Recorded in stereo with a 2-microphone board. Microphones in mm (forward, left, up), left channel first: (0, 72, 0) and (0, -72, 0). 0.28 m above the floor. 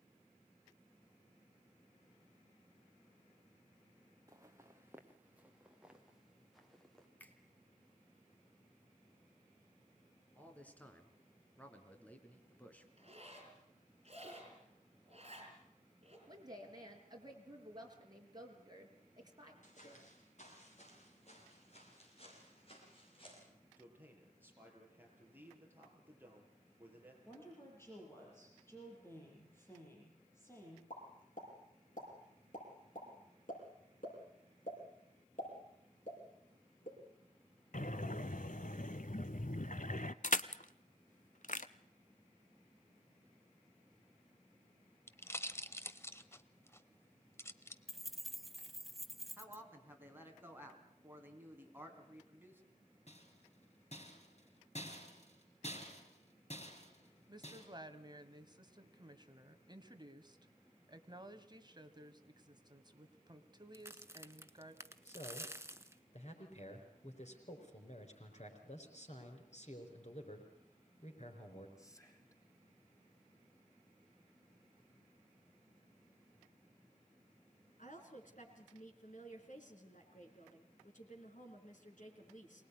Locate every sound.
4.3 s footsteps: 25° right (ahead or behind), 2 m; by 7.1 s 5° left (ahead or behind), 3.5 m
7.2 s a finger snap: 10° left (ahead or behind), 3 m
10.3 s a man speaking: 10° left (ahead or behind), 2.5 m
13.0 s a zipper: 45° right (ahead or behind), 6.5 m
16.3 s a woman speaking: 30° right (ahead or behind), 4.5 m
19.6 s footsteps: 65° left (ahead or behind), 9.5 m; by 23.4 s 40° left (ahead or behind), 10.5 m
23.8 s a man speaking: 15° right (ahead or behind), 5.5 m
27.2 s a woman speaking: 20° left (ahead or behind), 7 m
30.9 s a pop: 70° left (ahead or behind), 8 m
37.7 s breathing: 75° left (ahead or behind), 0.6 m
40.2 s crushing: 70° left (ahead or behind), 0.6 m
45.1 s a pop: 20° left (ahead or behind), 0.8 m
47.9 s keys jangling: centre (ahead or behind), 1.3 m
49.4 s a man speaking: 15° right (ahead or behind), 3 m
53.1 s a rattle: 55° left (ahead or behind), 4.5 m
57.3 s a woman speaking: 35° right (ahead or behind), 1.4 m
63.7 s a crack: 20° right (ahead or behind), 0.9 m
65.0 s a man speaking: 55° left (ahead or behind), 4.5 m
71.8 s whispering: 25° left (ahead or behind), 3.5 m
77.8 s a woman speaking: 70° left (ahead or behind), 4 m